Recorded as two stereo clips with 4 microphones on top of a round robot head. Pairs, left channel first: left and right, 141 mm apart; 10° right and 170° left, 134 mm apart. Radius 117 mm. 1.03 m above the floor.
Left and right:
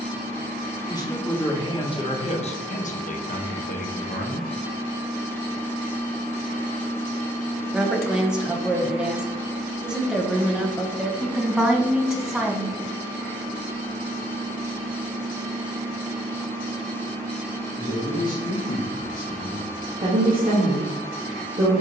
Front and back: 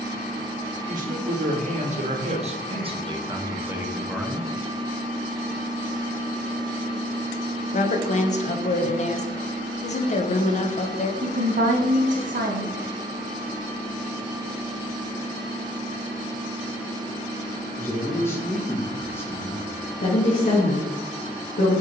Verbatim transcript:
She stood with her hands at her hips, pensively contemplating the garment. Robert glanced upward and asked, "Isn't there room enough up there?" "You can bind me to silence." "Is everybody sleeping?" he smiled. "Seventy-seven. Go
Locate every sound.
0.9 s a man speaking: 155° left, 2 m; by 4.5 s 75° left, 1.3 m
7.7 s a woman speaking: 5° right, 1.1 m
11.2 s a woman speaking: 175° right, 1.9 m
17.7 s a man speaking: 65° left, 2.5 m
20.0 s a woman speaking: 25° right, 1.9 m